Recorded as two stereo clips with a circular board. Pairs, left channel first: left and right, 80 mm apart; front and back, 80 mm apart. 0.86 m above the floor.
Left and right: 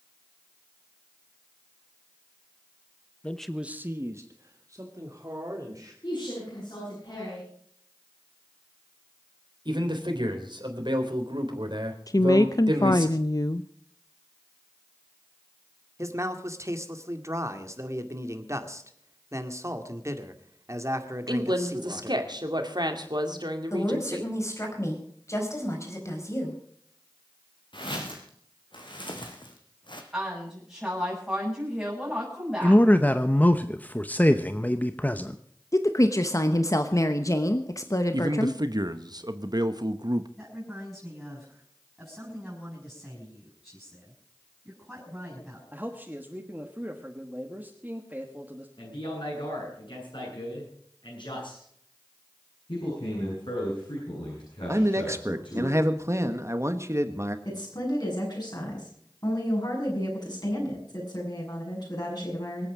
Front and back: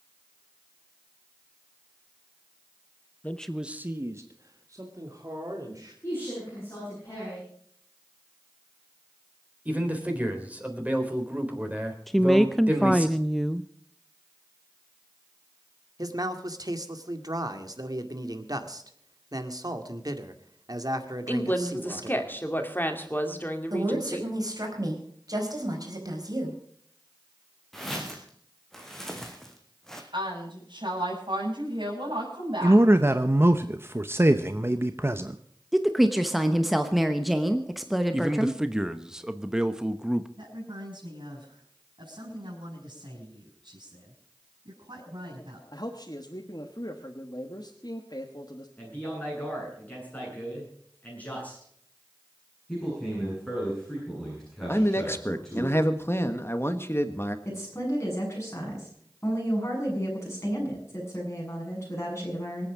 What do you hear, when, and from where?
3.2 s a man speaking: 40° left, 0.8 m; by 5.9 s 140° right, 4 m
6.0 s a woman speaking: 60° left, 9.5 m
9.7 s a man speaking: 110° right, 4 m
12.1 s a woman speaking: 90° left, 0.5 m
16.0 s a man speaking: 145° right, 1.9 m
21.3 s a woman speaking: 65° right, 2.5 m
23.7 s a woman speaking: 145° left, 4.5 m
27.7 s footsteps: 85° left, 3.5 m
30.1 s a woman speaking: 170° right, 6 m
32.6 s a man speaking: 145° left, 0.7 m
35.7 s a woman speaking: 95° left, 1.0 m
38.1 s a man speaking: 100° right, 0.8 m
40.4 s a man speaking: 175° right, 6.5 m
45.7 s a man speaking: 25° right, 1.4 m
48.8 s a man speaking: 70° left, 8.5 m
52.7 s a man speaking: 85° left, 9 m
54.7 s a man speaking: 50° right, 1.4 m
57.5 s a woman speaking: 55° left, 7 m